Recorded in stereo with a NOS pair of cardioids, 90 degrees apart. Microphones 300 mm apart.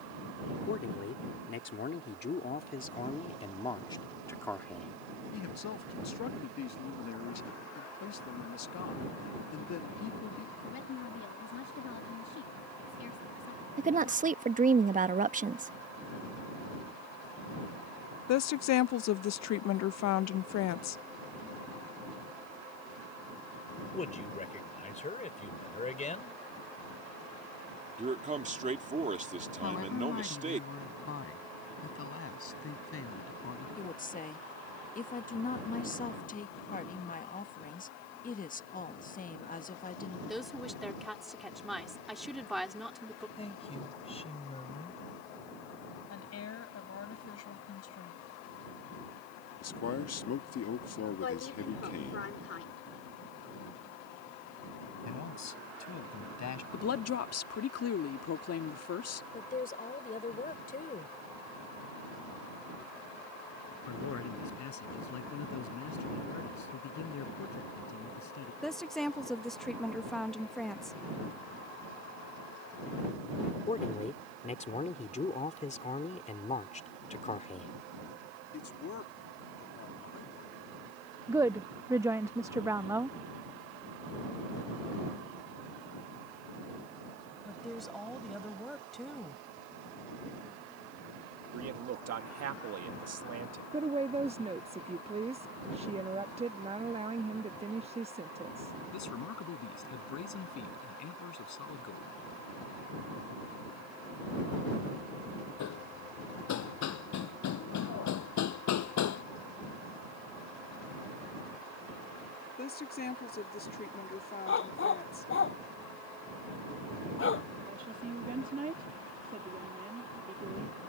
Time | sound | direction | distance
0.7 | a man speaking | 50° left | ?
5.3 | a man speaking | 65° left | ?
10.6 | a woman speaking | 70° left | ?
13.8 | a woman speaking | 25° right | ?
18.3 | a woman speaking | 65° left | ?
23.9 | a man speaking | 25° left | ?
28.0 | a man speaking | 25° right | ?
29.6 | a woman speaking | 50° left | ?
33.8 | a woman speaking | 30° left | ?
40.3 | a woman speaking | straight ahead | ?
43.4 | a woman speaking | 20° left | ?
46.1 | a woman speaking | 55° left | ?
49.6 | a man speaking | 55° left | ?
51.2 | a woman speaking | 50° left | ?
55.0 | a man speaking | 65° left | ?
56.7 | a woman speaking | 55° left | ?
59.3 | a woman speaking | 30° left | ?
63.9 | a man speaking | 70° left | ?
68.6 | a woman speaking | straight ahead | ?
73.7 | a man speaking | 25° left | ?
78.5 | a man speaking | 55° left | ?
81.3 | a woman speaking | 10° right | ?
87.5 | a woman speaking | straight ahead | ?
91.5 | a man speaking | 60° right | ?
93.7 | a woman speaking | 20° right | ?
98.9 | a man speaking | 65° left | ?
105.6 | hammering | 65° left | ?
112.6 | a woman speaking | 30° left | ?
114.5 | a dog barking | 40° left | ?
117.6 | a woman speaking | 30° right | ?